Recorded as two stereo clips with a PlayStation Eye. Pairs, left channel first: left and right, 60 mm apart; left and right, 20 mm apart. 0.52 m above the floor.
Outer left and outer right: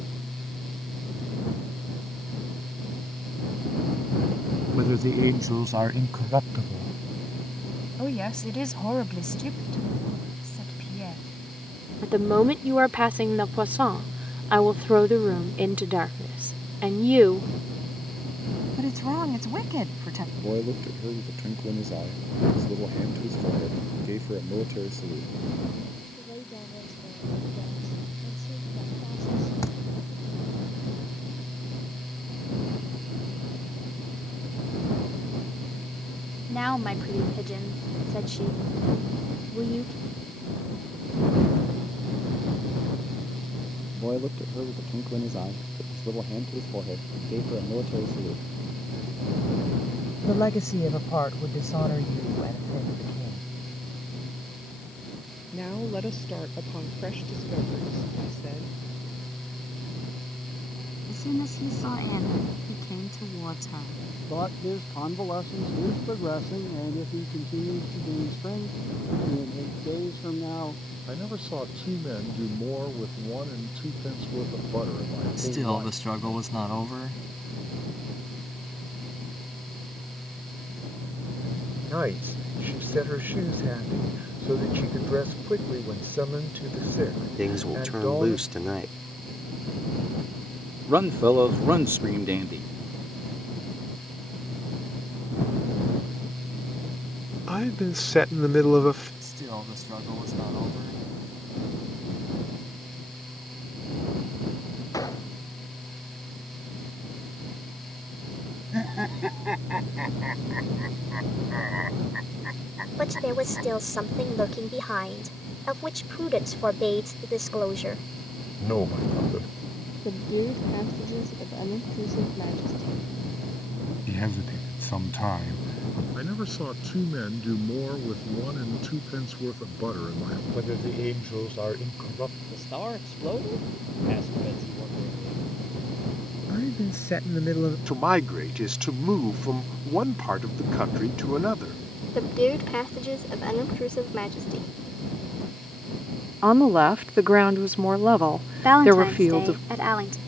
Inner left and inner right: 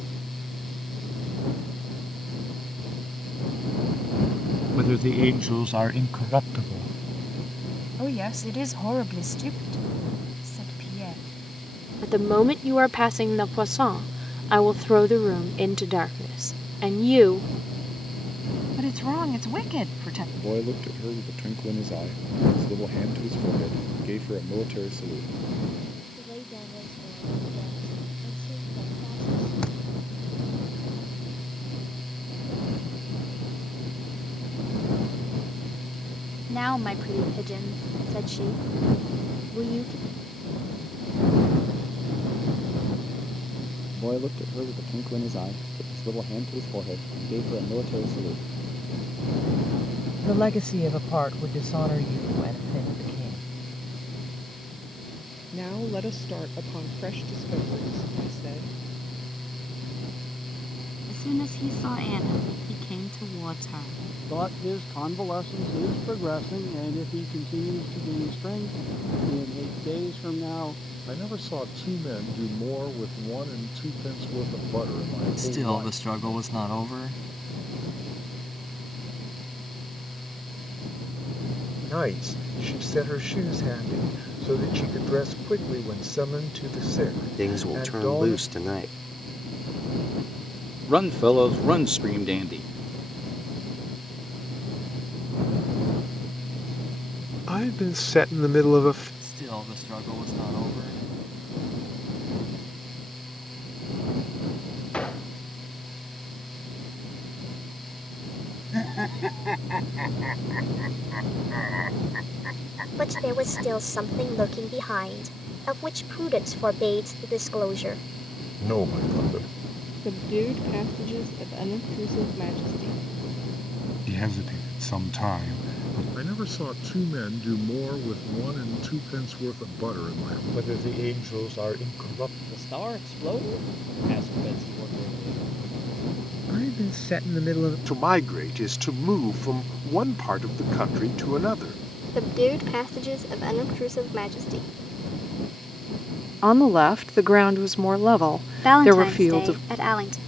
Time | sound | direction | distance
4.8 | a man speaking | 65° right (ahead or behind) | ?
8.0 | a woman speaking | 10° left (ahead or behind) | ?
12.0 | a woman speaking | 25° right (ahead or behind) | ?
18.8 | a woman speaking | 55° right (ahead or behind) | ?
20.4 | a man speaking | 55° right (ahead or behind) | ?
26.2 | a woman speaking | 85° left | ?
29.6 | a thud | 60° left (ahead or behind) | ?
36.5 | a woman speaking | 5° left (ahead or behind) | ?
43.9 | a man speaking | 10° right (ahead or behind) | ?
50.2 | a woman speaking | 60° left (ahead or behind) | ?
55.5 | a woman speaking | 10° left (ahead or behind) | ?
61.1 | a woman speaking | 65° left (ahead or behind) | ?
64.3 | a man speaking | 85° left | ?
71.1 | a man speaking | 15° right (ahead or behind) | ?
75.4 | a man speaking | 5° right (ahead or behind) | ?
81.8 | a woman speaking | 35° right (ahead or behind) | ?
87.4 | a man speaking | 10° right (ahead or behind) | ?
90.9 | a man speaking | 40° right (ahead or behind) | ?
97.5 | a man speaking | centre (ahead or behind) | ?
99.2 | a man speaking | 75° right (ahead or behind) | ?
104.9 | a gunshot | 75° left (ahead or behind) | ?
108.7 | laughter | 10° right (ahead or behind) | ?
113.0 | a woman speaking | centre (ahead or behind) | ?
118.6 | a man speaking | 30° left (ahead or behind) | ?
120.0 | a woman speaking | 80° left | ?
124.1 | a man speaking | 35° left (ahead or behind) | ?
126.2 | a man speaking | 5° left (ahead or behind) | ?
130.5 | a man speaking | 20° left (ahead or behind) | ?
132.5 | a man speaking | 5° left (ahead or behind) | ?
136.5 | a man speaking | 45° left (ahead or behind) | ?
137.9 | a man speaking | 15° right (ahead or behind) | ?
142.2 | a woman speaking | 20° left (ahead or behind) | ?
146.4 | a woman speaking | 25° right (ahead or behind) | ?
148.6 | a woman speaking | 40° right (ahead or behind) | ?